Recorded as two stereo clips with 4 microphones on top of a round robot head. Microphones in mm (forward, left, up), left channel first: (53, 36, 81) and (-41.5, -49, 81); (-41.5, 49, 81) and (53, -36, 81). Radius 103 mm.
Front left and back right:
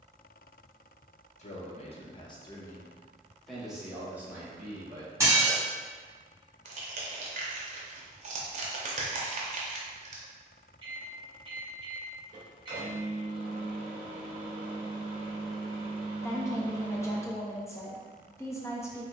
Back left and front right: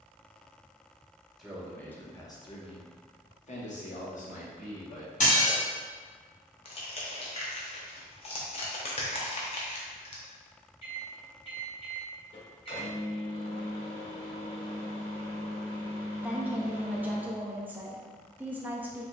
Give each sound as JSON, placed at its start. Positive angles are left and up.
{"t": 1.4, "sound": "a man speaking", "azimuth_deg": 45, "distance_m": 1.1}
{"t": 5.2, "sound": "dishes clattering", "azimuth_deg": 155, "distance_m": 1.3}
{"t": 6.7, "sound": "crushing", "azimuth_deg": -175, "distance_m": 0.6}
{"t": 10.8, "sound": "a microwave", "azimuth_deg": 175, "distance_m": 1.9}
{"t": 16.2, "sound": "a woman speaking", "azimuth_deg": 15, "distance_m": 0.6}